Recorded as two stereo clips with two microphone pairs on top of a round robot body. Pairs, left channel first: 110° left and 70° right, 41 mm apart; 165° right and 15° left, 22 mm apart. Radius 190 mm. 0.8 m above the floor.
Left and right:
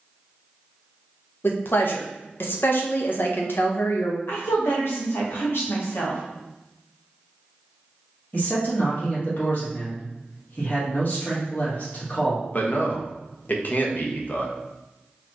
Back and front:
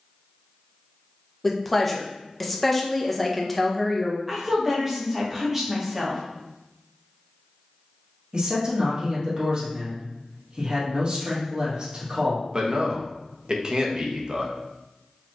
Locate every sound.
1.4 s a woman speaking: 115° left, 1.0 m
4.3 s a woman speaking: 95° left, 1.6 m
8.3 s a man speaking: 65° left, 2 m
12.5 s a man speaking: 70° left, 1.1 m